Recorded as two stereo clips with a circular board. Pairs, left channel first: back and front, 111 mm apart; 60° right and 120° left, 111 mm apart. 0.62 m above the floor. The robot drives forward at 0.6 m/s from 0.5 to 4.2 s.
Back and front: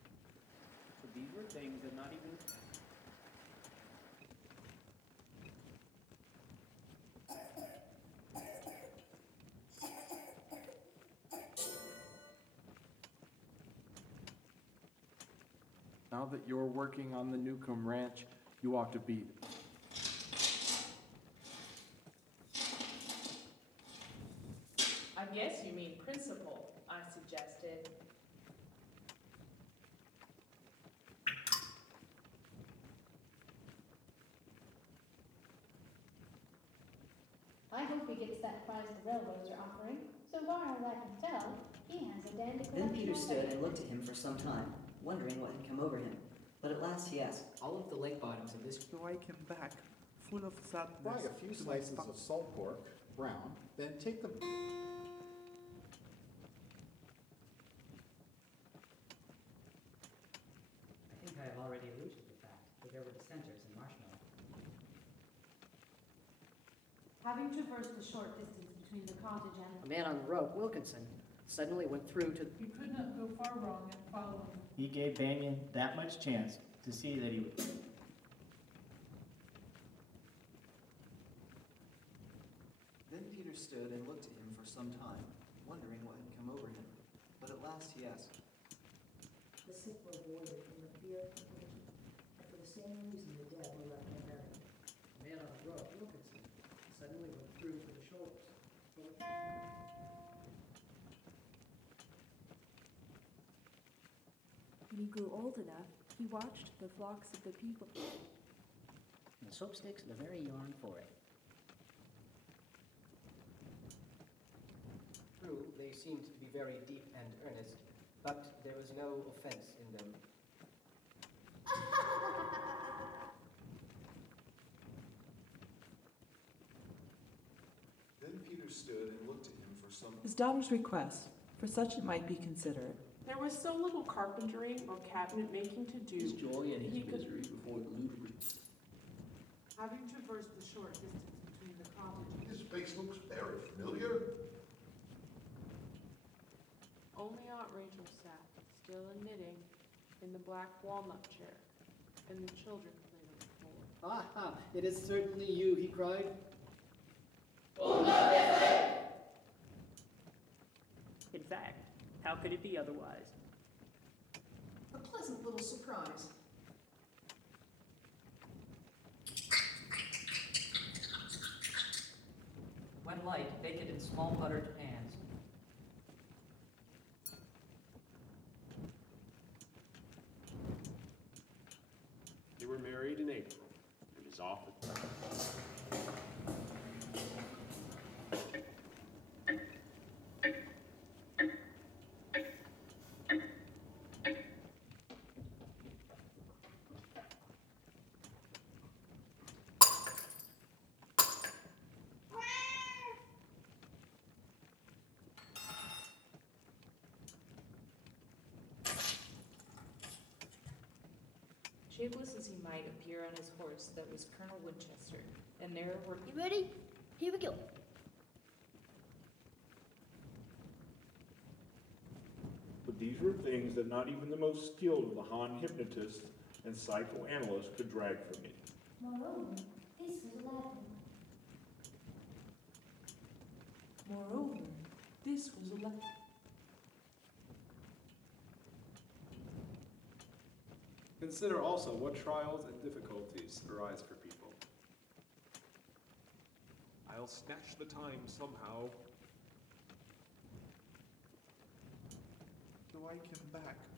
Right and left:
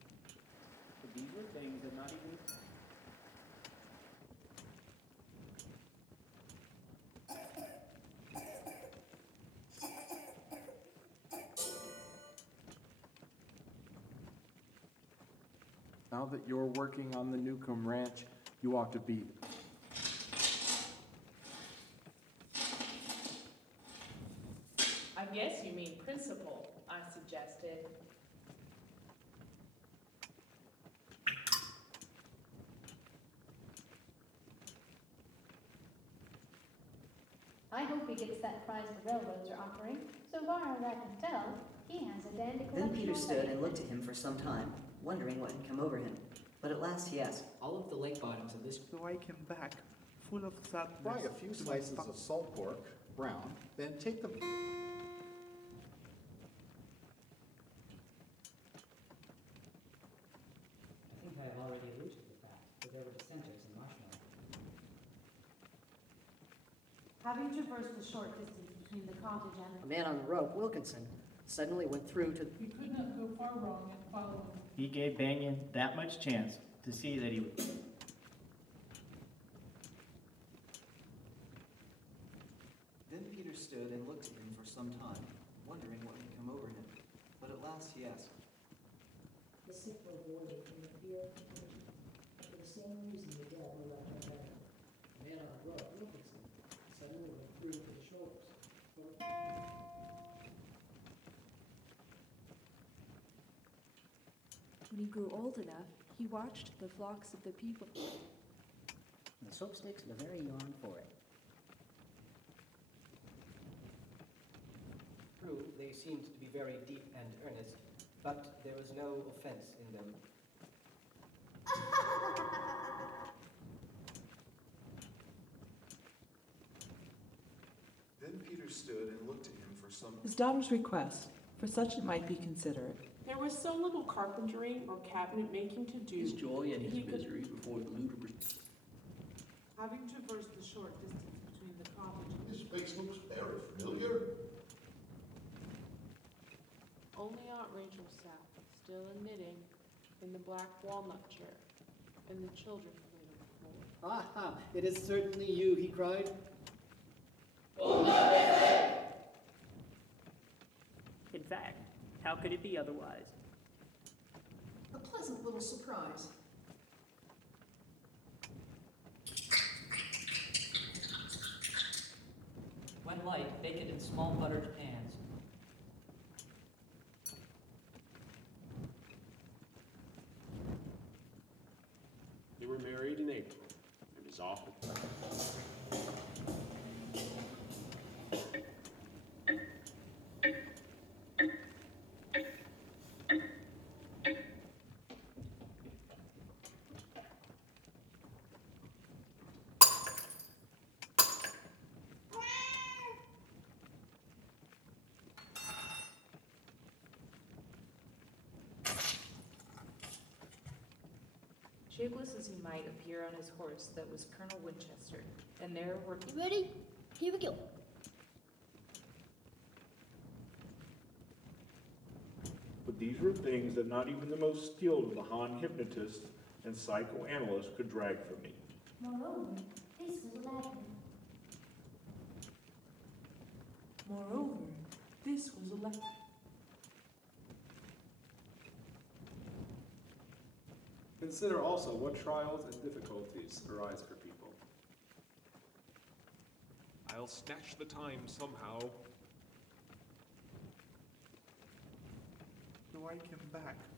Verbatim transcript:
So these were things that not even... Now that you're working on the Newcomb Ranch, you ought to be there. I guess you mean principal, I suggested. I hope he gets that prize the railroads are offering. So far as I can tell, he has a dandy collection. Then Peter stood and looked at him for some time, wondering what had come over him. But at last he asked, all of the lake bottoms of this... So I came back, full of sadness. Fry a few slices of salt pork, brown, then take them... I think I have already alluded to the fact that there were dissenters in Marshmallow. Having traversed the short distance between the cottage and the... A man on the rope, Wilkinson, suddenly went through to... You could not go far wrong in following. He gave Banyan that much chance to see that he would... Then Peter stood and looked at him for some time, wondering what had come over him. But at last he asked, the sick were avoided from the field, but for the same reason the dead were left unburied. A man on the rope, Wilkinson, suddenly went through to the shoulders. When he grew old enough, he watched the flocks of the people. And the soap sticks are the very yarn for it. True, they seemed to be very deep and earnest, but there was no offense in them. Then Peter stood and looked at him for some... His daughter's request, for such it might be considered. There was so little carpentry or cabinet making to do. His joy and his misery before the ludicrous. Having traversed the short distance between the cottage... His face looks very familiar. Only Aunt Rachel sat, still and knitting, in the black walnut chair, and the children played on the floor. Ah, it is certainly you, he cried. In fact, how could it be otherwise? A pleasant little surprise. When light, bake it in small buttered pans. They were married in April, and as often... Shapeless as he might appear on his horse, that was Colonel Winchester, and there were... You ready? Here we go. But these were things that not even the most skilled of the Han hypnotists and psychoanalysts could drag from me. Moreover, this was Latin. Moreover, this was Latin. Consider also what trials and difficulties arise for people. I'll snatch the time somehow. So I came back,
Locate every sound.
1.0 s a man speaking: 55° right, 1.2 m; by 2.4 s 110° right, 1.2 m
2.5 s a clink: 145° right, 1.4 m
7.3 s a cough: 155° left, 1.7 m
11.6 s a chime: 175° left, 2.5 m
16.1 s a man speaking: 50° right, 0.6 m
19.4 s a rattle: 170° right, 5.5 m
25.1 s a woman speaking: 150° left, 3 m
31.3 s dripping: 150° left, 1.5 m
37.7 s a woman speaking: 145° right, 3.5 m
42.7 s a man speaking: straight behind, 3.5 m
47.6 s a man speaking: 125° left, 2 m
48.9 s a man speaking: 10° right, 0.5 m
51.0 s a man speaking: 145° right, 1.4 m
54.4 s a guitar: 165° left, 2.5 m
61.1 s a man speaking: 100° left, 4 m
67.2 s a woman speaking: straight behind, 2.5 m
69.8 s a man speaking: 65° left, 0.7 m
72.6 s a woman speaking: 110° left, 3.5 m
74.8 s a man speaking: 5° left, 1.0 m
77.6 s a snare drum: 135° left, 4 m
83.1 s a man speaking: 135° left, 1.7 m
89.7 s a woman speaking: 110° left, 5.5 m
95.1 s a man speaking: 105° left, 6.5 m
99.2 s a guitar: 160° left, 1.9 m
104.9 s a woman speaking: 15° left, 0.5 m
108.0 s typing on a keyboard: 100° left, 3.5 m
109.4 s a man speaking: 100° right, 0.7 m
115.4 s a man speaking: 125° left, 1.9 m
121.7 s laughter: 15° right, 1.0 m
128.2 s a man speaking: 155° right, 3 m
130.2 s a woman speaking: 120° right, 0.7 m
133.3 s a woman speaking: 120° left, 1.8 m
136.2 s a man speaking: 155° right, 1.4 m
138.4 s keys jangling: 130° right, 2.0 m
139.8 s a woman speaking: 125° left, 2.5 m
142.4 s a man speaking: 125° left, 6 m
147.2 s a woman speaking: 115° left, 1.1 m
154.0 s a man speaking: 155° left, 1.4 m
157.8 s a shout: 145° left, 6.5 m
161.3 s a man speaking: 20° right, 0.6 m
164.9 s a woman speaking: 145° left, 4.5 m
169.3 s chewing: 140° left, 6 m
173.0 s a man speaking: 125° left, 3.5 m
177.2 s a clink: 25° right, 0.7 m
182.6 s a man speaking: 105° left, 1.0 m
184.8 s footsteps: 90° left, 1.4 m; by 188.4 s 110° left, 4 m
188.5 s ticking: 125° left, 1.1 m
194.8 s running footsteps: 145° left, 3.5 m
199.8 s breaking glass: 135° left, 1.3 m
202.3 s a cat meowing: 95° left, 3.5 m
205.4 s cutlery clinking: straight behind, 2.5 m
208.8 s a splash: 140° right, 1.2 m
211.9 s a woman speaking: 160° right, 2.5 m
216.3 s a child speaking: 75° left, 0.7 m
222.9 s a man speaking: 160° right, 1.8 m
229.0 s a woman speaking: 160° right, 5 m
234.1 s a woman speaking: 175° right, 1.7 m
236.0 s a violin: 145° right, 1.3 m
241.2 s a man speaking: 95° right, 1.3 m
247.1 s a man speaking: 35° left, 0.6 m
252.9 s a man speaking: 175° right, 1.0 m